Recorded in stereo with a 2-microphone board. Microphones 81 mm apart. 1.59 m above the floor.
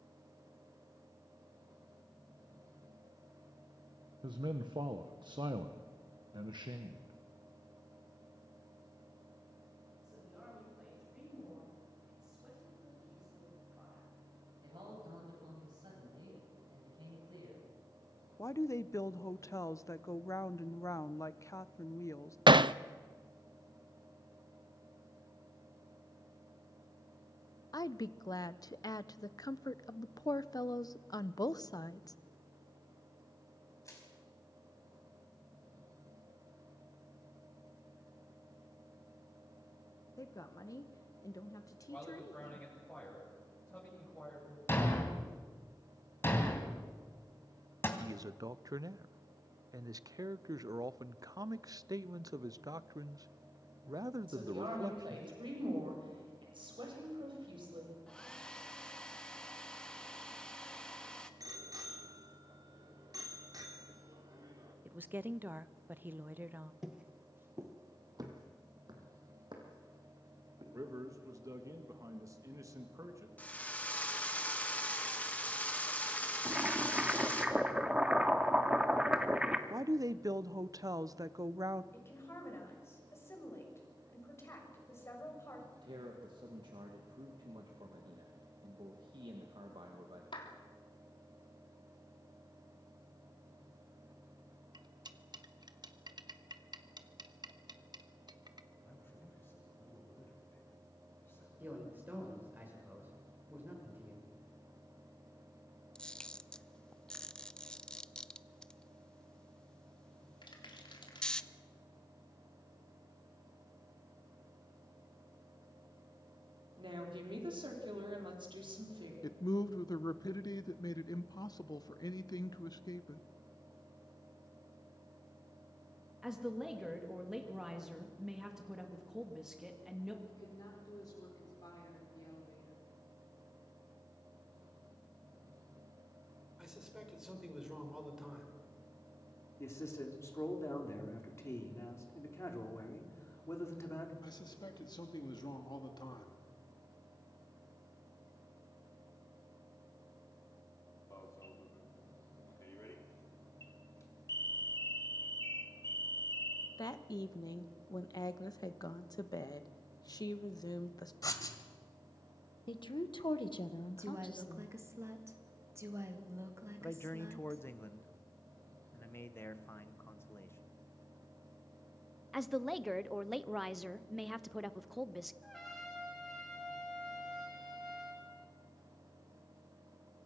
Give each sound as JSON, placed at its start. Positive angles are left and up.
{"t": 4.2, "sound": "a man speaking", "side_deg": -65, "distance_m": 1.1}
{"t": 10.0, "sound": "a woman speaking", "side_deg": -10, "distance_m": 9.5}
{"t": 14.6, "sound": "a man speaking", "side_deg": -75, "distance_m": 10.0}
{"t": 18.4, "sound": "a woman speaking", "side_deg": 40, "distance_m": 0.7}
{"t": 22.5, "sound": "hammering", "side_deg": -70, "distance_m": 0.5}
{"t": 27.7, "sound": "a woman speaking", "side_deg": 50, "distance_m": 0.7}
{"t": 33.9, "sound": "crushing", "side_deg": 40, "distance_m": 5.0}
{"t": 40.2, "sound": "a woman speaking", "side_deg": 45, "distance_m": 1.1}
{"t": 41.9, "sound": "a man speaking", "side_deg": 20, "distance_m": 8.5}
{"t": 44.7, "sound": "a thud", "side_deg": 30, "distance_m": 3.0}
{"t": 48.0, "sound": "a man speaking", "side_deg": -50, "distance_m": 0.6}
{"t": 54.3, "sound": "a woman speaking", "side_deg": -80, "distance_m": 7.0}
{"t": 58.1, "sound": "a hair dryer", "side_deg": 10, "distance_m": 1.5}
{"t": 61.4, "sound": "a bicycle bell", "side_deg": -50, "distance_m": 3.0}
{"t": 64.8, "sound": "a woman speaking", "side_deg": -25, "distance_m": 0.7}
{"t": 66.8, "sound": "footsteps", "side_deg": -5, "distance_m": 1.9}
{"t": 70.7, "sound": "a man speaking", "side_deg": -40, "distance_m": 2.0}
{"t": 73.4, "sound": "a drill", "side_deg": 20, "distance_m": 2.0}
{"t": 76.5, "sound": "boiling", "side_deg": -10, "distance_m": 1.6}
{"t": 79.7, "sound": "a woman speaking", "side_deg": -45, "distance_m": 0.8}
{"t": 81.9, "sound": "a woman speaking", "side_deg": 35, "distance_m": 7.0}
{"t": 85.8, "sound": "a man speaking", "side_deg": -70, "distance_m": 2.5}
{"t": 90.3, "sound": "a clap", "side_deg": 80, "distance_m": 3.0}
{"t": 94.7, "sound": "cutlery clinking", "side_deg": -60, "distance_m": 1.2}
{"t": 98.7, "sound": "a man speaking", "side_deg": 25, "distance_m": 9.0}
{"t": 101.6, "sound": "a man speaking", "side_deg": -25, "distance_m": 7.0}
{"t": 106.0, "sound": "a camera shutter", "side_deg": 10, "distance_m": 0.6}
{"t": 110.4, "sound": "a rattle", "side_deg": 70, "distance_m": 3.5}
{"t": 116.8, "sound": "a woman speaking", "side_deg": -80, "distance_m": 4.5}
{"t": 119.2, "sound": "a man speaking", "side_deg": 55, "distance_m": 0.9}
{"t": 126.2, "sound": "a woman speaking", "side_deg": -5, "distance_m": 2.0}
{"t": 130.2, "sound": "a woman speaking", "side_deg": 55, "distance_m": 5.0}
{"t": 136.6, "sound": "a man speaking", "side_deg": -5, "distance_m": 5.5}
{"t": 139.6, "sound": "a man speaking", "side_deg": 35, "distance_m": 3.5}
{"t": 144.2, "sound": "a man speaking", "side_deg": 60, "distance_m": 2.5}
{"t": 151.1, "sound": "an alarm", "side_deg": 35, "distance_m": 3.0}
{"t": 156.8, "sound": "a woman speaking", "side_deg": 50, "distance_m": 1.3}
{"t": 161.2, "sound": "writing", "side_deg": 45, "distance_m": 1.9}
{"t": 162.7, "sound": "a woman speaking", "side_deg": 75, "distance_m": 1.6}
{"t": 164.0, "sound": "a woman speaking", "side_deg": -35, "distance_m": 2.5}
{"t": 166.8, "sound": "a man speaking", "side_deg": 30, "distance_m": 1.2}
{"t": 172.3, "sound": "a woman speaking", "side_deg": 0, "distance_m": 0.9}
{"t": 175.4, "sound": "a trumpet", "side_deg": 5, "distance_m": 7.0}